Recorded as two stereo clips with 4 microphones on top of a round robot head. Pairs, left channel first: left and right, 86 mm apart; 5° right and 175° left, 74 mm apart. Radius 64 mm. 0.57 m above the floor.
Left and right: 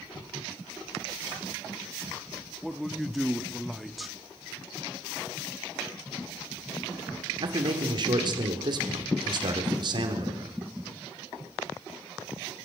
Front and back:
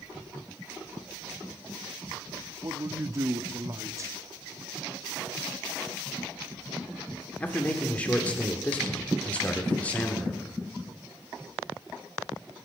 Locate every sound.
2.6 s a man speaking: straight behind, 0.7 m
7.4 s a man speaking: 80° right, 1.6 m